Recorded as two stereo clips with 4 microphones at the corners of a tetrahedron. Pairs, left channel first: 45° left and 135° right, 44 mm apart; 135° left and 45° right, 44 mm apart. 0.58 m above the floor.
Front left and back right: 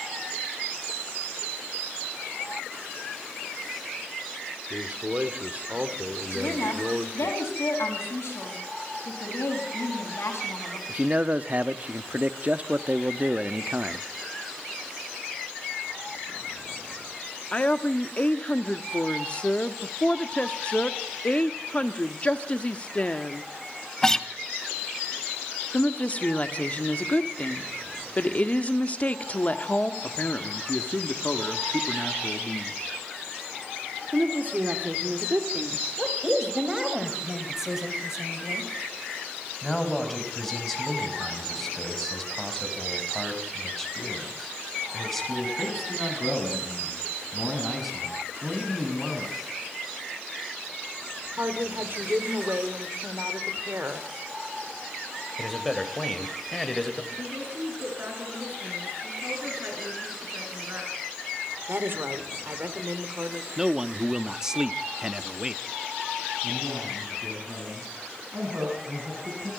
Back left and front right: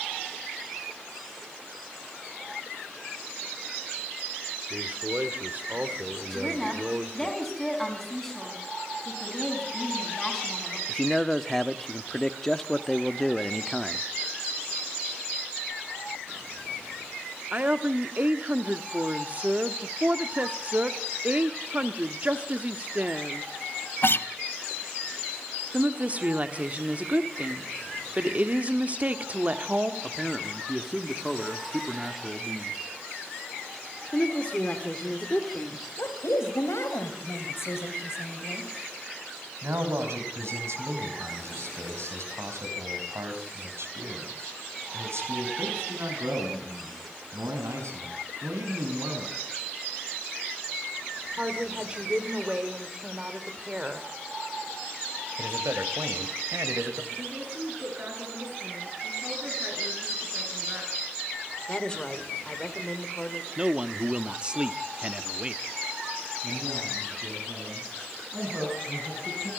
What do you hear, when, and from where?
4.7 s a man speaking: 90° right, 1.9 m
6.3 s a woman speaking: 45° left, 5 m
10.9 s a man speaking: 150° right, 0.7 m
17.5 s a woman speaking: 5° right, 0.9 m
24.0 s a guitar: 120° left, 0.7 m
25.7 s a woman speaking: straight ahead, 1.0 m
30.0 s a man speaking: 30° left, 1.2 m
34.1 s a woman speaking: 175° right, 1.8 m
36.0 s a woman speaking: 145° left, 3 m
39.6 s a man speaking: 40° right, 4 m
45.6 s a man speaking: 50° right, 5 m
51.4 s a woman speaking: 110° right, 2.0 m
55.4 s a man speaking: 45° right, 2 m
57.1 s a woman speaking: 90° right, 7 m
61.7 s a woman speaking: 155° right, 2.5 m
63.6 s a man speaking: 80° right, 0.6 m
66.4 s a man speaking: 110° right, 5.5 m